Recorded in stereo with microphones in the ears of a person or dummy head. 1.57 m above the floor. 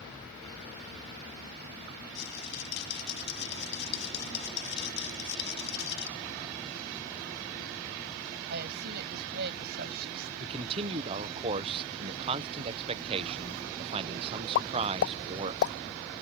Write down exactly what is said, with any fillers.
I have seen it displayed as such. We continued our course in the constant expectation of finding some surprise or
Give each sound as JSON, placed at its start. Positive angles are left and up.
{"t": 2.1, "sound": "a rattle", "side_deg": 65}
{"t": 8.5, "sound": "a woman speaking", "side_deg": -55}
{"t": 10.4, "sound": "a man speaking", "side_deg": -30}
{"t": 14.6, "sound": "a pop", "side_deg": 55}